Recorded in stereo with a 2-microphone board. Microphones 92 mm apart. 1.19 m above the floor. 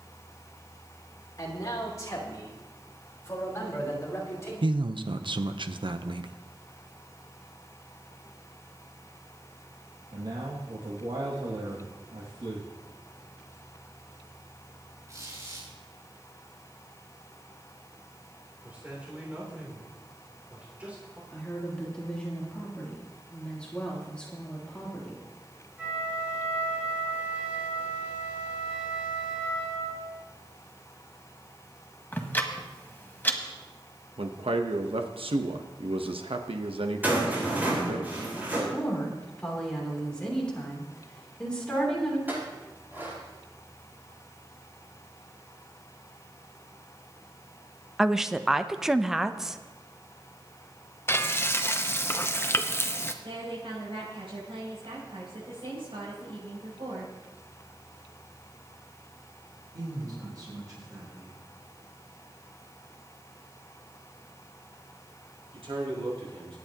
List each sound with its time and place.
1.4 s a man speaking: 40° left (ahead or behind), 3 m; by 4.5 s 30° left (ahead or behind), 5 m
4.6 s a man speaking: 60° right (ahead or behind), 0.8 m
10.1 s a man speaking: 70° right (ahead or behind), 2 m
15.1 s a squeak: 40° right (ahead or behind), 7 m
18.6 s a man speaking: 15° right (ahead or behind), 3.5 m
21.3 s a woman speaking: 10° left (ahead or behind), 3 m
25.8 s a flute: 20° right (ahead or behind), 5.5 m
32.1 s ticking: 20° left (ahead or behind), 1.5 m
34.2 s a man speaking: 85° right, 1.0 m
37.0 s a rattle: 20° right (ahead or behind), 4.5 m
38.7 s a woman speaking: 10° left (ahead or behind), 3 m
42.3 s a clink: 20° right (ahead or behind), 6 m
48.0 s a woman speaking: 5° right (ahead or behind), 0.6 m
51.1 s frying: 25° left (ahead or behind), 0.7 m
53.2 s a woman speaking: 75° right (ahead or behind), 7 m
59.7 s a man speaking: 40° right (ahead or behind), 6 m
65.5 s a man speaking: 85° right, 6 m